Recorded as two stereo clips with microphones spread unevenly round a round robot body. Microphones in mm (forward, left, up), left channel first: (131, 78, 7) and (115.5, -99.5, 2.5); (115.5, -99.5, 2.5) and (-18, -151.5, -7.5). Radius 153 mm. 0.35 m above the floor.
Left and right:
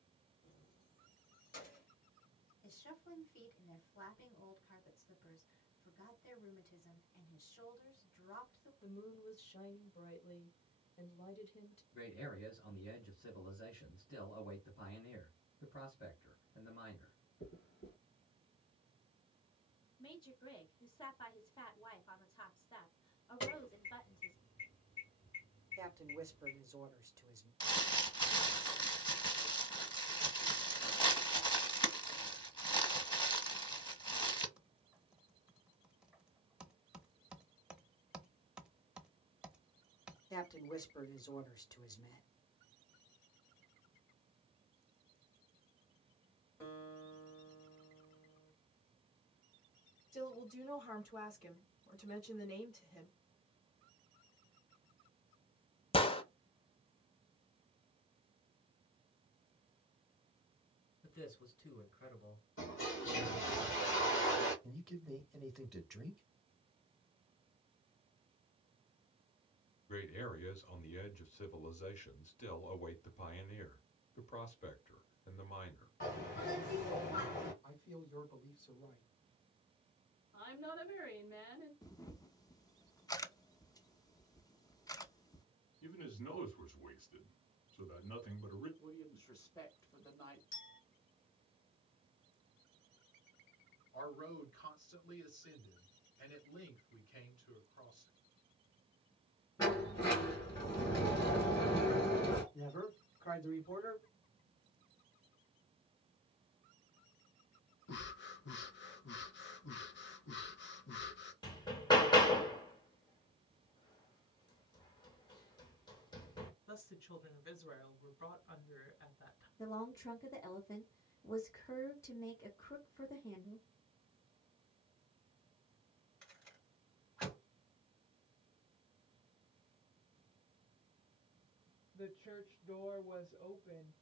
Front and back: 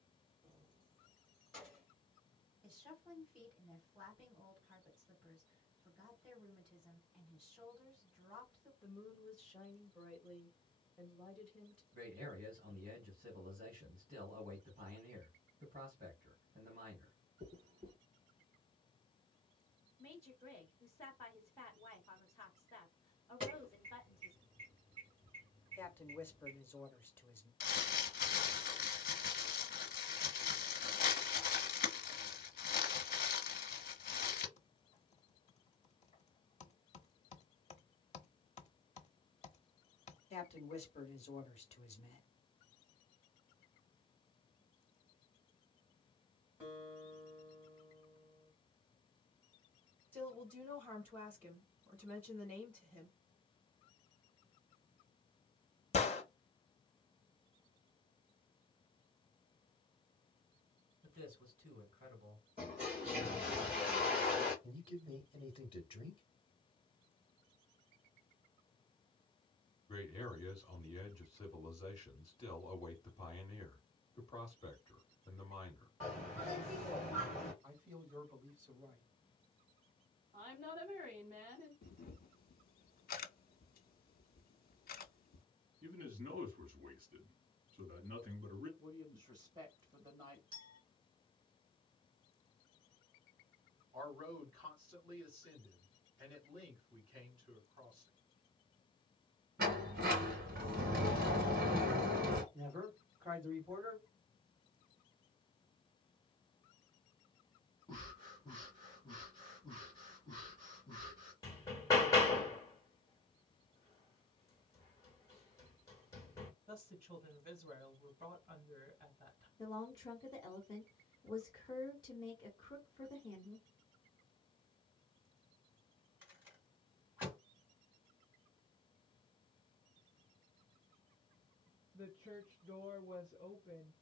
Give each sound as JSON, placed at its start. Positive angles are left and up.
{"t": 0.4, "sound": "keys jangling", "azimuth_deg": 140, "distance_m": 1.4}
{"t": 2.6, "sound": "a woman speaking", "azimuth_deg": 120, "distance_m": 1.8}
{"t": 8.8, "sound": "a woman speaking", "azimuth_deg": 110, "distance_m": 1.0}
{"t": 11.9, "sound": "a man speaking", "azimuth_deg": 140, "distance_m": 1.7}
{"t": 17.4, "sound": "a dropped coin", "azimuth_deg": 135, "distance_m": 0.6}
{"t": 20.0, "sound": "a woman speaking", "azimuth_deg": 80, "distance_m": 1.4}
{"t": 23.4, "sound": "an alarm", "azimuth_deg": 150, "distance_m": 2.5}
{"t": 25.8, "sound": "a man speaking", "azimuth_deg": -45, "distance_m": 1.0}
{"t": 27.6, "sound": "crumpling", "azimuth_deg": 20, "distance_m": 1.3}
{"t": 34.6, "sound": "typing on a keyboard", "azimuth_deg": -10, "distance_m": 0.9}
{"t": 40.3, "sound": "a man speaking", "azimuth_deg": 25, "distance_m": 1.1}
{"t": 46.6, "sound": "a guitar", "azimuth_deg": 150, "distance_m": 1.5}
{"t": 50.1, "sound": "a woman speaking", "azimuth_deg": 130, "distance_m": 2.0}
{"t": 55.9, "sound": "a gunshot", "azimuth_deg": 40, "distance_m": 0.6}
{"t": 61.0, "sound": "a man speaking", "azimuth_deg": 140, "distance_m": 2.5}
{"t": 62.6, "sound": "a toilet flushing", "azimuth_deg": 130, "distance_m": 2.0}
{"t": 64.6, "sound": "a man speaking", "azimuth_deg": -5, "distance_m": 1.2}
{"t": 69.9, "sound": "a man speaking", "azimuth_deg": 75, "distance_m": 1.2}
{"t": 76.0, "sound": "a bird", "azimuth_deg": 115, "distance_m": 2.0}
{"t": 77.6, "sound": "a man speaking", "azimuth_deg": 135, "distance_m": 1.8}
{"t": 80.3, "sound": "a woman speaking", "azimuth_deg": 135, "distance_m": 2.5}
{"t": 81.8, "sound": "a camera shutter", "azimuth_deg": 10, "distance_m": 0.7}
{"t": 85.8, "sound": "a man speaking", "azimuth_deg": 145, "distance_m": 2.0}
{"t": 88.8, "sound": "a woman speaking", "azimuth_deg": 150, "distance_m": 1.0}
{"t": 90.5, "sound": "a clink", "azimuth_deg": 130, "distance_m": 1.4}
{"t": 93.9, "sound": "a man speaking", "azimuth_deg": 135, "distance_m": 2.5}
{"t": 99.6, "sound": "a sliding door", "azimuth_deg": 165, "distance_m": 0.7}
{"t": 102.5, "sound": "a man speaking", "azimuth_deg": 120, "distance_m": 1.7}
{"t": 107.9, "sound": "breathing", "azimuth_deg": 95, "distance_m": 0.5}
{"t": 111.4, "sound": "hammering", "azimuth_deg": 70, "distance_m": 1.0}
{"t": 116.7, "sound": "a woman speaking", "azimuth_deg": 125, "distance_m": 2.5}
{"t": 119.6, "sound": "a woman speaking", "azimuth_deg": 45, "distance_m": 1.2}
{"t": 126.2, "sound": "a rattle", "azimuth_deg": 165, "distance_m": 1.5}
{"t": 131.9, "sound": "a woman speaking", "azimuth_deg": 155, "distance_m": 1.7}